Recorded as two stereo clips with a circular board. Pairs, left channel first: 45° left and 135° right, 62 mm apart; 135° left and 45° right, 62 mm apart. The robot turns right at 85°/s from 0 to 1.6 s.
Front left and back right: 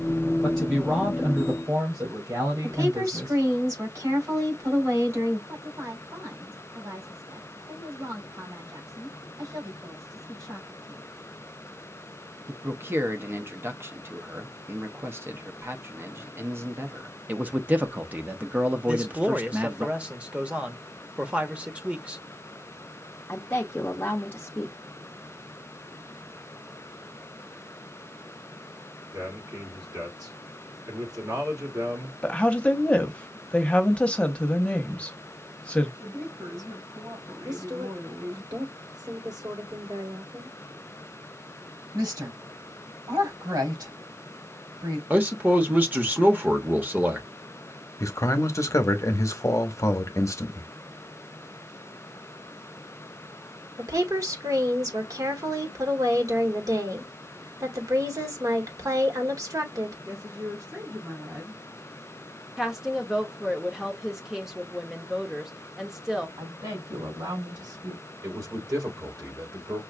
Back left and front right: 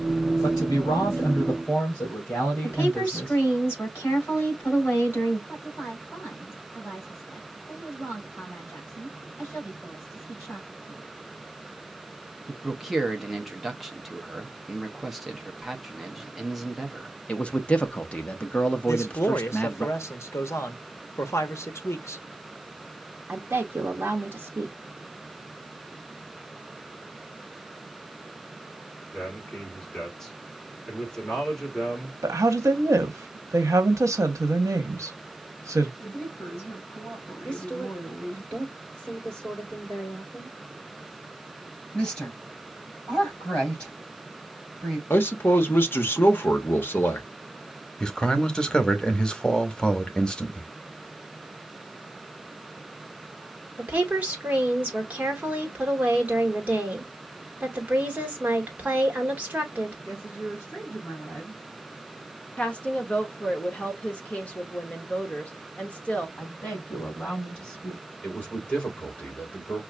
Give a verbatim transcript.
but to be robbed under the forms of legality and business. The paper screens were carefully put away during the petrified find, as I suspect. It was wrong to Comrade Jackson. I shall be forced to speak sharply to you. He procured an introduction to her and requested her patronage in his endeavor. It was with difficulty that the girl avoided the first mad efflorescence goes on for five or six weeks. I beg you'll allow me to speak. Dan paid his debts, and with the knowledge of them... But how do they live? They haven't a cent to their names. Said... The Bakers have cooperated loyally. Don't see this sort of thing very often. Mister Arkwright. I suppose Mister Snowford will select. His crime was discovered, and his fall followed instantly. The paper screens were carefully put away during the day, that the breezes might play unobstructed. Guess if you're a stranger, my lad. Casting a vote for it would help his case with women voters, and still, I beg you'll allow me to speak. It was with difficulty that the girl...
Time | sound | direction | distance
0.4 | a man speaking | 110° left | 3.5 m
2.6 | a woman speaking | 170° right | 4 m
5.5 | a woman speaking | 170° right | 4 m
12.5 | a man speaking | 130° right | 0.7 m
17.3 | a man speaking | 170° right | 0.6 m
18.9 | a man speaking | 160° left | 0.8 m
23.3 | a woman speaking | 5° right | 0.7 m
29.1 | a man speaking | 145° right | 2 m
32.2 | a woman speaking | 25° right | 1.0 m
36.0 | a woman speaking | 170° right | 4.5 m
37.4 | a woman speaking | 150° right | 3 m
41.9 | a woman speaking | 155° right | 4.5 m
45.1 | a man speaking | 175° left | 1.0 m
48.0 | a man speaking | 60° left | 0.9 m
53.8 | a woman speaking | 110° right | 1.5 m
60.0 | a woman speaking | 175° right | 2.5 m
62.6 | a woman speaking | 155° left | 0.9 m
66.4 | a woman speaking | 155° right | 4 m
68.2 | a man speaking | 160° right | 3 m